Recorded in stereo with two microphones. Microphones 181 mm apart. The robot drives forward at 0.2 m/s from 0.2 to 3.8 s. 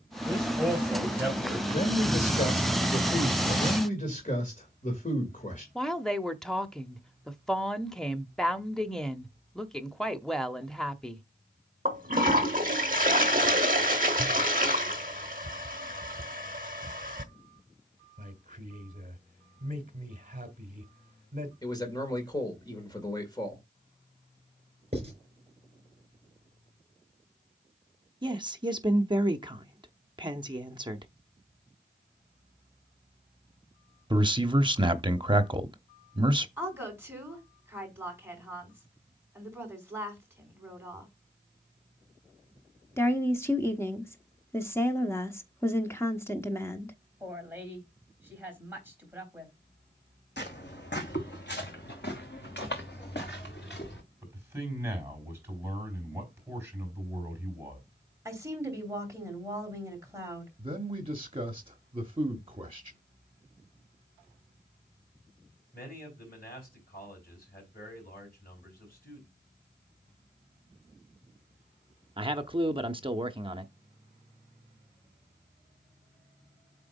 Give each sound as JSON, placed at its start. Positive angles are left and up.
{"t": 0.3, "sound": "a man speaking", "side_deg": -5, "distance_m": 3.0}
{"t": 1.7, "sound": "a man speaking", "side_deg": 50, "distance_m": 2.0}
{"t": 3.5, "sound": "a man speaking", "side_deg": 45, "distance_m": 2.5}
{"t": 5.8, "sound": "a woman speaking", "side_deg": 5, "distance_m": 0.8}
{"t": 11.8, "sound": "a toilet flushing", "side_deg": -50, "distance_m": 1.3}
{"t": 18.2, "sound": "a man speaking", "side_deg": -45, "distance_m": 1.7}
{"t": 21.6, "sound": "a man speaking", "side_deg": 25, "distance_m": 2.5}
{"t": 24.9, "sound": "writing", "side_deg": -35, "distance_m": 3.5}
{"t": 28.2, "sound": "a woman speaking", "side_deg": -25, "distance_m": 0.8}
{"t": 34.1, "sound": "a man speaking", "side_deg": -25, "distance_m": 0.7}
{"t": 36.6, "sound": "a woman speaking", "side_deg": -15, "distance_m": 4.5}
{"t": 43.0, "sound": "a woman speaking", "side_deg": 15, "distance_m": 1.2}
{"t": 47.2, "sound": "a woman speaking", "side_deg": -10, "distance_m": 3.5}
{"t": 50.4, "sound": "footsteps", "side_deg": 75, "distance_m": 1.9}
{"t": 54.2, "sound": "a man speaking", "side_deg": -15, "distance_m": 4.5}
{"t": 58.2, "sound": "a woman speaking", "side_deg": -15, "distance_m": 3.0}
{"t": 60.6, "sound": "a man speaking", "side_deg": -30, "distance_m": 1.1}
{"t": 65.7, "sound": "a man speaking", "side_deg": 55, "distance_m": 4.0}
{"t": 72.2, "sound": "a man speaking", "side_deg": -30, "distance_m": 0.8}